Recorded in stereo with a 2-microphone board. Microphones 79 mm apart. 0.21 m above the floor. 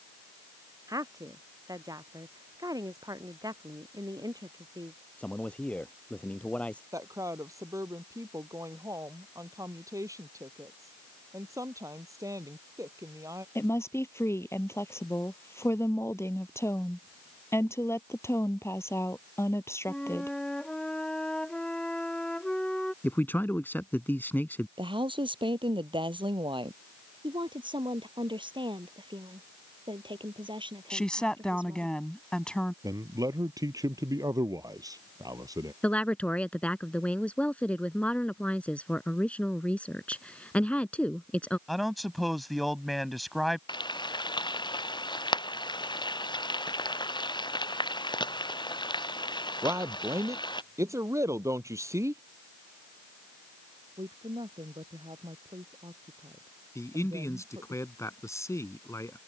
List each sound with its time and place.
0.9 s a woman speaking: 45° right (ahead or behind); by 5.1 s 50° right (ahead or behind)
5.2 s a man speaking: 15° left (ahead or behind)
6.9 s a woman speaking: 40° right (ahead or behind)
13.6 s a woman speaking: 30° left (ahead or behind)
19.9 s a flute: 10° left (ahead or behind)
23.0 s a man speaking: 25° left (ahead or behind)
24.8 s a woman speaking: 80° right
27.2 s a woman speaking: 75° right (ahead or behind)
30.9 s a woman speaking: 10° left (ahead or behind)
32.8 s a man speaking: 45° right (ahead or behind)
35.8 s a woman speaking: 15° left (ahead or behind)
41.7 s a man speaking: centre (ahead or behind)
43.7 s frying: 65° left (ahead or behind)
49.6 s a man speaking: 35° right (ahead or behind)
54.0 s a woman speaking: 80° right
56.8 s a man speaking: 35° left (ahead or behind)